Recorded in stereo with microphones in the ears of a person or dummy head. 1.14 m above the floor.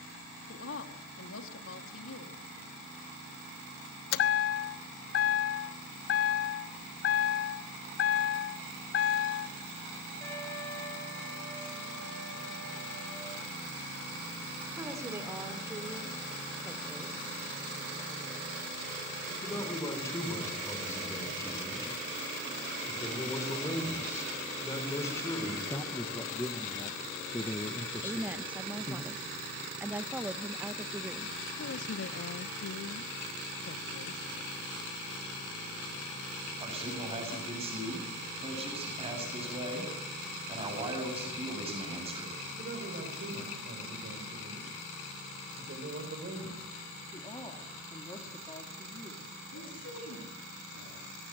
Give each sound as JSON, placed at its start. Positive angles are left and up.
{"t": 0.5, "sound": "a woman speaking", "side_deg": 75, "distance_m": 2.5}
{"t": 4.1, "sound": "a chime", "side_deg": 70, "distance_m": 1.0}
{"t": 10.2, "sound": "a trumpet", "side_deg": 15, "distance_m": 6.5}
{"t": 14.8, "sound": "a woman speaking", "side_deg": -10, "distance_m": 2.5}
{"t": 19.3, "sound": "a man speaking", "side_deg": 15, "distance_m": 4.0}
{"t": 25.7, "sound": "a man speaking", "side_deg": 10, "distance_m": 1.1}
{"t": 28.0, "sound": "a woman speaking", "side_deg": -10, "distance_m": 0.6}
{"t": 31.5, "sound": "a woman speaking", "side_deg": 65, "distance_m": 0.6}
{"t": 36.6, "sound": "a man speaking", "side_deg": -30, "distance_m": 7.0}
{"t": 42.5, "sound": "a man speaking", "side_deg": -55, "distance_m": 4.5}
{"t": 47.1, "sound": "a woman speaking", "side_deg": 20, "distance_m": 1.9}
{"t": 49.5, "sound": "a man speaking", "side_deg": 75, "distance_m": 9.5}